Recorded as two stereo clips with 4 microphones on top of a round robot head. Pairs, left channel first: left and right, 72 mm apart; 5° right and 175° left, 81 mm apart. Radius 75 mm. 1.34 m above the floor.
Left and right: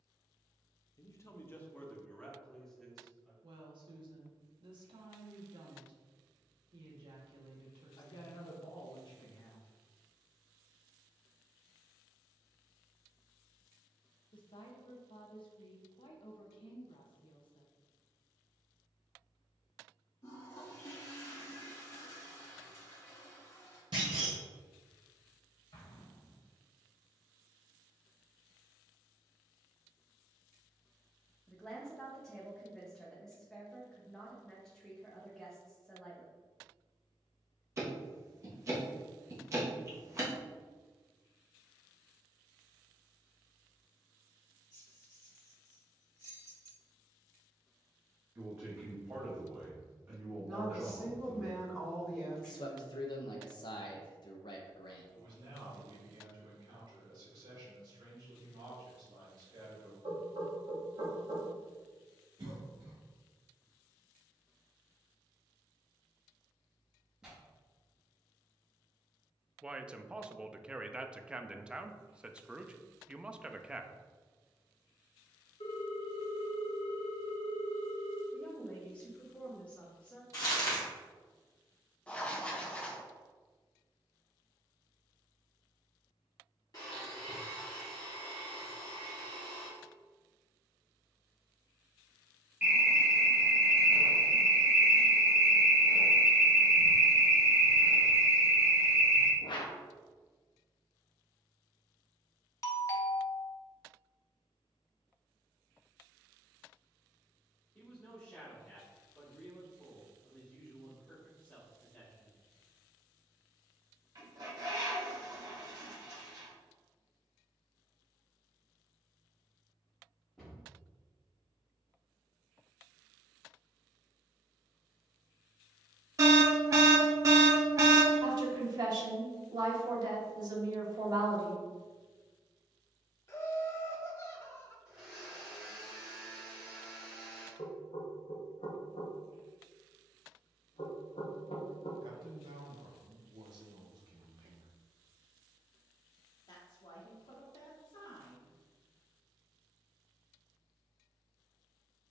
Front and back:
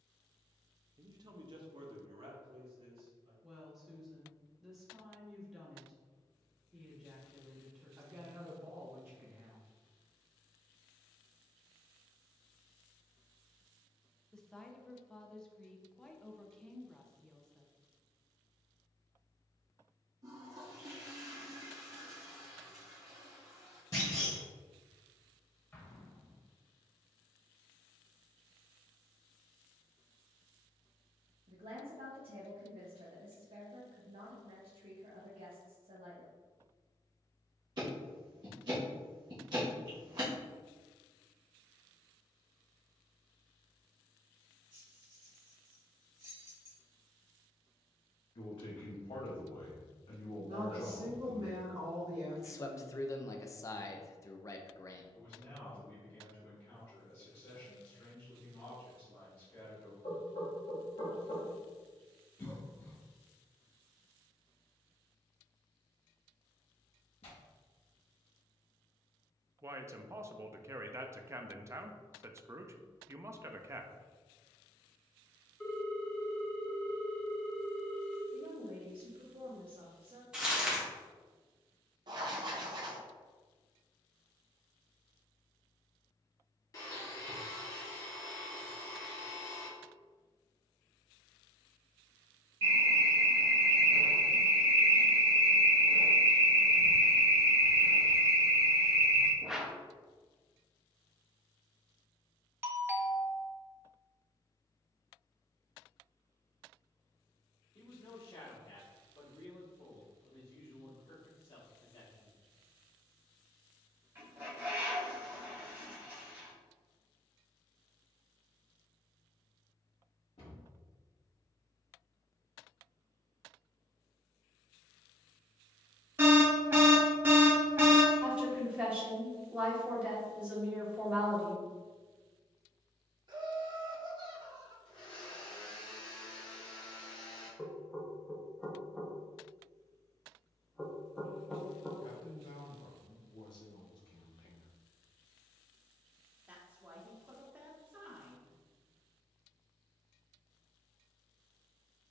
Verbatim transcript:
Can you tell me just where the correct place is? I, Well, Susan, this time you've done it, he ejaculated I've got tersely. another ball lunch you can have. The sight of her father's grief quite overcame Graciosa. The glance about the table convinced her that Missus Fairford could not have meant to treat her other guests so lightly. He will take you part of the way, and you will Not march a on. single man all the It afternoon. swept through them like a scythe through ripe grain. It was now that we began to encounter a succession of strange-looking objects lying scattered over. Why, it's impossible to carry that to Camden Town, said Scrooge. You must have a cab. The young ladies who perform this office are... He was no shadow cat, but real and full of his usual and perfect self-possession. After confession, life or death is a mere formality. Captain Downharding was an old campaigner. That's why he put up that sign.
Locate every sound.
1.0 s a man speaking: 125° left, 0.8 m; by 3.3 s straight behind, 2 m
3.4 s a woman speaking: 100° right, 1.2 m
8.0 s a man speaking: 110° left, 0.7 m
14.3 s a woman speaking: 75° left, 0.8 m
20.2 s a toilet flushing: 135° left, 1.0 m
23.9 s a clunk: 65° right, 1.3 m
25.7 s an explosion: 60° left, 1.1 m
31.5 s a woman speaking: 175° left, 0.9 m
37.8 s ticking: 135° right, 1.3 m
44.7 s keys jangling: 130° left, 2 m
48.4 s a man speaking: 30° right, 0.9 m
50.4 s a woman speaking: 175° right, 1.4 m
52.4 s a man speaking: 50° left, 0.6 m
55.1 s a man speaking: 60° right, 1.8 m
60.0 s knocking: 45° right, 2.0 m
62.4 s a cough: 65° right, 2 m
67.2 s tearing paper: 5° right, 1.5 m
69.6 s a man speaking: 155° right, 0.5 m
75.6 s a ringtone: 70° left, 1.5 m
78.3 s a woman speaking: 165° left, 1.3 m
80.3 s crumpling: 100° left, 1.0 m
82.1 s writing: 155° left, 0.6 m
86.7 s a blender: 30° left, 1.0 m
92.6 s an alarm: 160° right, 1.9 m
99.4 s a whoosh: 90° left, 0.9 m
102.6 s a doorbell: 120° left, 0.8 m
107.8 s a man speaking: 20° left, 1.9 m
114.2 s a bird: 120° right, 1.8 m
120.4 s a cupboard door: 5° left, 2 m
126.2 s an alarm: 125° right, 1.1 m
128.2 s a woman speaking: 110° right, 1.5 m
133.3 s laughter: 140° left, 1.3 m
134.8 s a blender: 15° right, 1.0 m
137.6 s knocking: 75° left, 0.8 m
142.0 s a man speaking: 50° right, 0.7 m
146.5 s a woman speaking: 105° left, 1.6 m